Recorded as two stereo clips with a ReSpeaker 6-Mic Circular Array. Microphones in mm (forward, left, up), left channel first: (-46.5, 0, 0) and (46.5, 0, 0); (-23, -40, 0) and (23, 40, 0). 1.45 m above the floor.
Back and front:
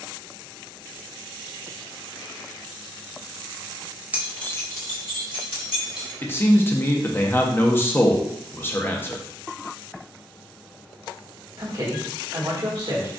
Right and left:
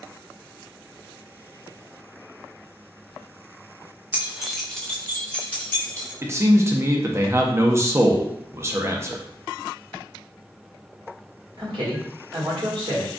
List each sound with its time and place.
4.1 s keys jangling: 30° left, 0.7 m; by 6.1 s 170° left, 2.5 m
6.2 s a man speaking: 115° left, 0.6 m
11.6 s a man speaking: 40° left, 1.6 m